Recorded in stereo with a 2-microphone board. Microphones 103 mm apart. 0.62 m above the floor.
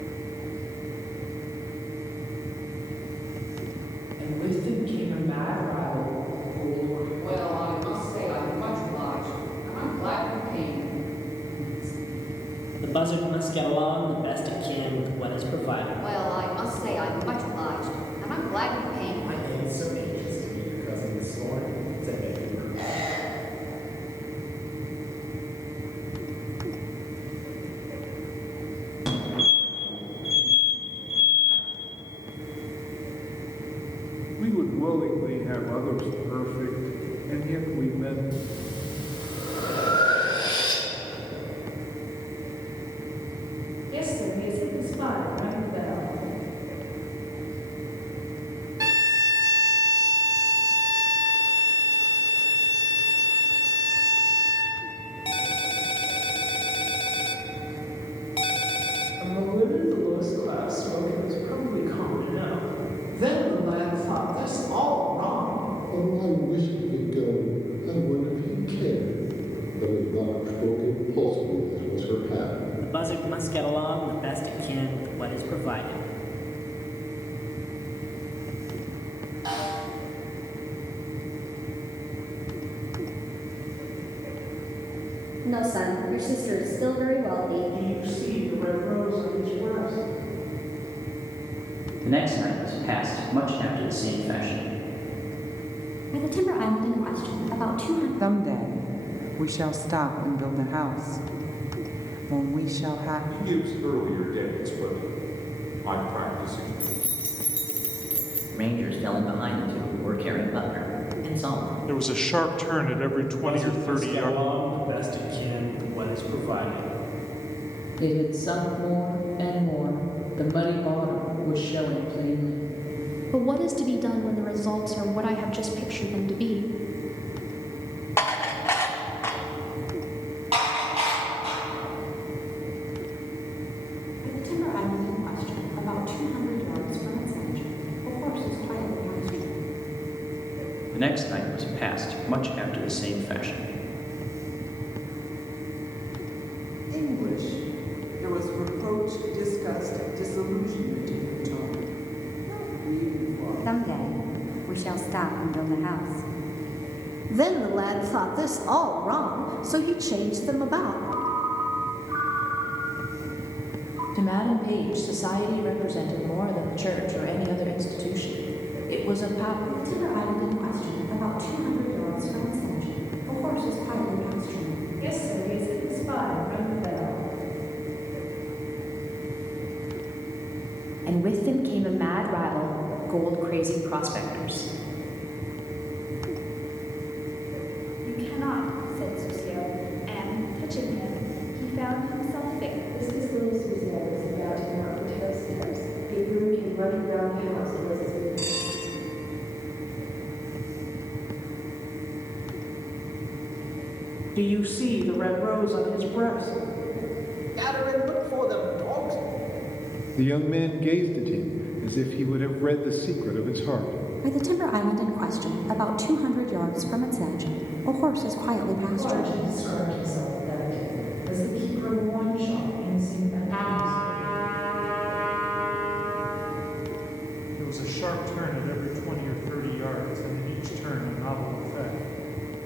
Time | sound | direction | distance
4.2 | a woman speaking | 70° right (ahead or behind) | 3 m
7.2 | a woman speaking | 20° right (ahead or behind) | 3 m
12.8 | a man speaking | 55° left (ahead or behind) | 1.4 m
16.0 | a woman speaking | 5° left (ahead or behind) | 2 m
19.2 | a man speaking | 20° right (ahead or behind) | 2 m
22.7 | a squeak | 65° right (ahead or behind) | 2.5 m
29.1 | a fire alarm | 5° right (ahead or behind) | 1.8 m
34.4 | a man speaking | 15° left (ahead or behind) | 1.0 m
38.3 | breathing | 45° left (ahead or behind) | 1.5 m
43.9 | a woman speaking | 55° right (ahead or behind) | 3 m
48.8 | a violin | 35° right (ahead or behind) | 0.9 m
55.2 | a ringtone | 55° left (ahead or behind) | 0.7 m
59.2 | a woman speaking | 45° right (ahead or behind) | 2.5 m
63.1 | a woman speaking | 55° right (ahead or behind) | 2.5 m
65.9 | a man speaking | 40° left (ahead or behind) | 1.7 m
72.8 | a man speaking | 20° left (ahead or behind) | 0.8 m
79.5 | a snare drum | 45° right (ahead or behind) | 1.7 m
85.5 | a woman speaking | 40° right (ahead or behind) | 0.8 m
87.7 | a woman speaking | 10° right (ahead or behind) | 2.5 m
92.0 | a man speaking | 30° right (ahead or behind) | 1.1 m
96.1 | a woman speaking | 15° left (ahead or behind) | 1.3 m
98.2 | a woman speaking | 35° right (ahead or behind) | 0.6 m
103.3 | a man speaking | 45° right (ahead or behind) | 1.5 m
106.8 | keys jangling | 15° right (ahead or behind) | 1.2 m
108.5 | a man speaking | 15° right (ahead or behind) | 1.2 m
111.9 | a man speaking | 5° left (ahead or behind) | 0.7 m
113.3 | a man speaking | 45° right (ahead or behind) | 1.4 m
118.0 | a woman speaking | 40° left (ahead or behind) | 0.8 m
123.3 | a woman speaking | centre (ahead or behind) | 0.6 m
128.2 | dishes clattering | 25° left (ahead or behind) | 0.7 m
130.5 | dishes clattering | 85° right | 3.5 m
134.2 | a woman speaking | 15° left (ahead or behind) | 2.0 m
140.9 | a man speaking | 5° left (ahead or behind) | 1.2 m
146.9 | a woman speaking | 35° right (ahead or behind) | 1.4 m
153.7 | a woman speaking | 25° left (ahead or behind) | 0.9 m
157.3 | a woman speaking | 35° right (ahead or behind) | 0.7 m
161.1 | a ringtone | 35° right (ahead or behind) | 1.0 m
164.2 | a woman speaking | 30° left (ahead or behind) | 0.7 m
169.7 | a woman speaking | 25° right (ahead or behind) | 3 m
175.0 | a woman speaking | 25° right (ahead or behind) | 3.5 m
181.1 | a woman speaking | 20° right (ahead or behind) | 0.8 m
188.1 | a woman speaking | centre (ahead or behind) | 1.9 m
192.9 | a woman speaking | 80° right | 3.5 m
198.4 | a bell | 25° left (ahead or behind) | 1.0 m
204.4 | a woman speaking | 20° left (ahead or behind) | 0.9 m
207.6 | a man speaking | 40° right (ahead or behind) | 1.1 m
210.2 | a man speaking | 15° left (ahead or behind) | 0.6 m
214.2 | a woman speaking | 35° right (ahead or behind) | 0.8 m
218.8 | a woman speaking | 20° right (ahead or behind) | 2 m
223.5 | a trumpet | 10° left (ahead or behind) | 1.4 m
227.6 | a man speaking | 30° left (ahead or behind) | 0.8 m